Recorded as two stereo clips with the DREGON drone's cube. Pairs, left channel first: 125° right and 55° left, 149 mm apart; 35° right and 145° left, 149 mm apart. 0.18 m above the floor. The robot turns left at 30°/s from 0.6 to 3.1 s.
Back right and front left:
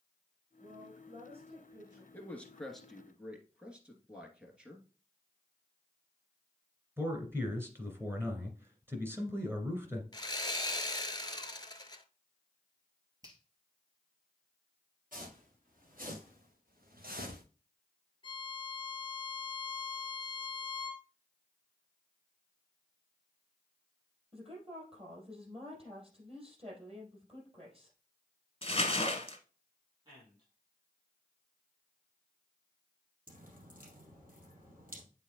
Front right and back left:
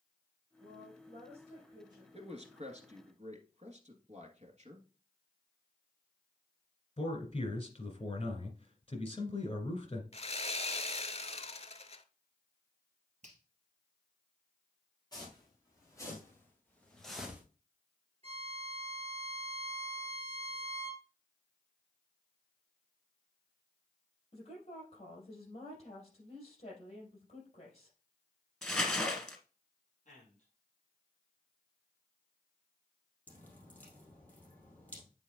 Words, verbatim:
Well, let us take pictures. It was Cresty the great crested flycatcher. For appears to the foreign eye to be simply a roof that With the good of our cause, it is my task to live steadily and with good grace. And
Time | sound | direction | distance
0.6 | a woman speaking | 115° left | 5 m
2.1 | a man speaking | 165° left | 1.7 m
7.0 | a man speaking | 10° right | 1.8 m
10.1 | sawing | 70° right | 0.6 m
13.2 | a finger snap | 115° left | 2 m
15.1 | footsteps | 30° left | 4.5 m
18.2 | a violin | 175° right | 1.5 m
24.3 | a woman speaking | 10° left | 3.5 m
28.6 | crumpling | 120° right | 1.2 m
30.1 | a man speaking | 5° left | 5.5 m
33.3 | dripping | 45° left | 3 m